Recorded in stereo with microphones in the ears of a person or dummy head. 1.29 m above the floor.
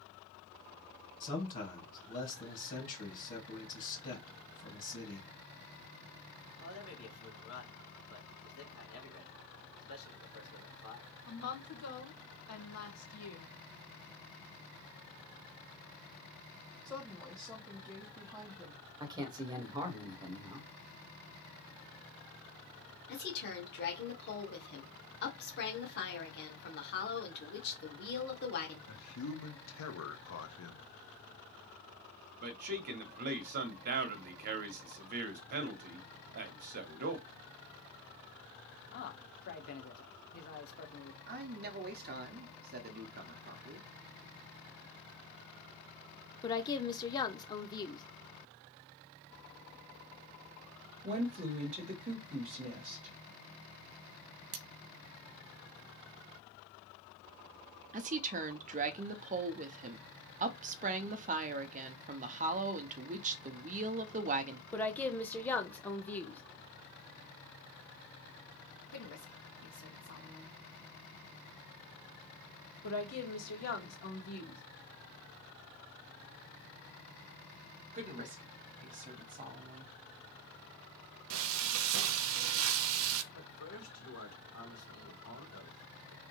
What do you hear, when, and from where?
1.2 s a man speaking: 40° left (ahead or behind), 2 m
6.6 s a man speaking: 75° left (ahead or behind), 2 m
11.3 s a woman speaking: 75° left (ahead or behind), 1.2 m
16.9 s a woman speaking: 5° left (ahead or behind), 1.5 m
19.0 s a man speaking: 20° right (ahead or behind), 1.0 m
23.1 s a woman speaking: 60° left (ahead or behind), 1.6 m
28.9 s a man speaking: 85° left, 0.9 m
32.4 s a man speaking: 50° right (ahead or behind), 0.9 m
38.9 s a man speaking: 50° left (ahead or behind), 1.0 m
41.3 s a man speaking: 45° right (ahead or behind), 0.7 m
46.4 s a woman speaking: 25° left (ahead or behind), 0.6 m
51.0 s a woman speaking: 30° right (ahead or behind), 0.9 m
54.5 s cutlery clinking: 50° right (ahead or behind), 0.5 m
57.9 s a woman speaking: 35° right (ahead or behind), 0.5 m
64.7 s a woman speaking: 10° left (ahead or behind), 0.7 m
68.9 s a woman speaking: 75° left (ahead or behind), 1.6 m
72.8 s a woman speaking: 80° left, 1.9 m
77.9 s a woman speaking: 35° right (ahead or behind), 1.0 m
81.3 s frying: 75° right (ahead or behind), 0.6 m
83.3 s a man speaking: 75° left (ahead or behind), 1.9 m